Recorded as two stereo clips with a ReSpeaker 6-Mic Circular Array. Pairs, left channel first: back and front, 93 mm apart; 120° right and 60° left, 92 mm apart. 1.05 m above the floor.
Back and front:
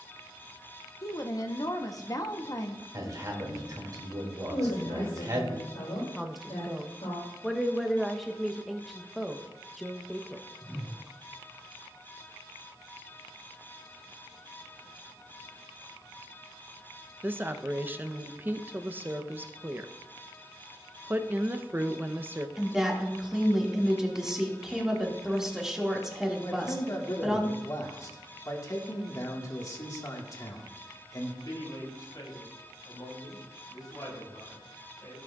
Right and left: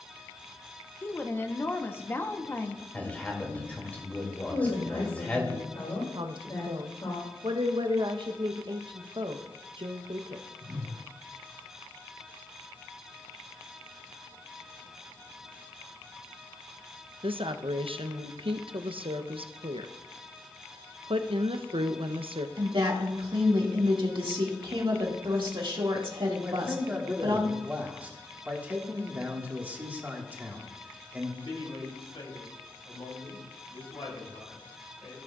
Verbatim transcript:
He lit an enormous Valentine. And it happened times more than once. Hmm, I It's see. heavy. I love Thomas with Phil. Wondering whether I should read Ancient Folk during Fatal. This operation, repeat till the syrup is clear. Put in the fruit when the syrup... And that uncleanly image of deceit came up and thrust a shorts-headed My bust. friend got rid but of him at last by taking him down to a seaside town and... Being late training among this writing time, okay?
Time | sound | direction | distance
1.0 | a woman speaking | 170° right | 0.7 m
2.9 | a man speaking | 50° right | 2 m
4.5 | a woman speaking | 160° right | 3.5 m
6.2 | a woman speaking | 90° left | 0.8 m
10.6 | a whoosh | 100° left | 1.7 m
17.2 | a woman speaking | 70° left | 0.6 m
22.6 | a woman speaking | 85° left | 1.8 m
26.4 | a man speaking | 130° left | 1.5 m
31.4 | a man speaking | 135° right | 3 m